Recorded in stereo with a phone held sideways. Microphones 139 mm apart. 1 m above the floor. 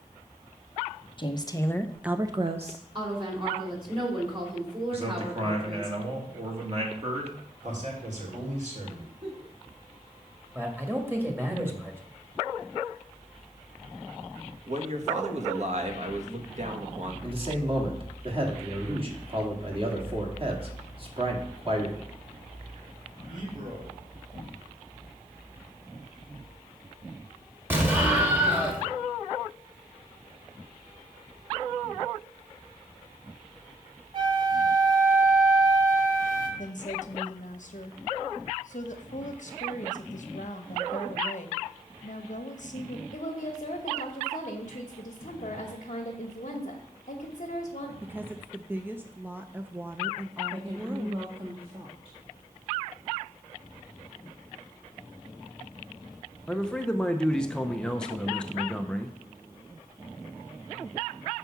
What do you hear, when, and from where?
1.2 s a woman speaking: 35° left (ahead or behind), 0.8 m; by 2.8 s 55° right (ahead or behind), 0.7 m
3.0 s a woman speaking: 35° right (ahead or behind), 3 m
4.9 s a man speaking: 45° right (ahead or behind), 1.9 m
7.6 s a man speaking: 60° right (ahead or behind), 3 m
9.2 s a giggle: 60° right (ahead or behind), 3.5 m
10.6 s a man speaking: 15° right (ahead or behind), 1.6 m
14.7 s a man speaking: 55° right (ahead or behind), 1.3 m
17.2 s a man speaking: 40° right (ahead or behind), 1.9 m
23.3 s a man speaking: 75° right (ahead or behind), 3 m
27.7 s an explosion: 15° right (ahead or behind), 1.5 m
34.1 s a flute: 35° right (ahead or behind), 1.6 m
36.6 s a woman speaking: 60° left (ahead or behind), 1.0 m
43.1 s a woman speaking: 65° left (ahead or behind), 1.1 m
48.0 s a woman speaking: 15° right (ahead or behind), 0.5 m
50.5 s a woman speaking: 40° right (ahead or behind), 1.3 m
56.5 s a man speaking: 5° left (ahead or behind), 0.6 m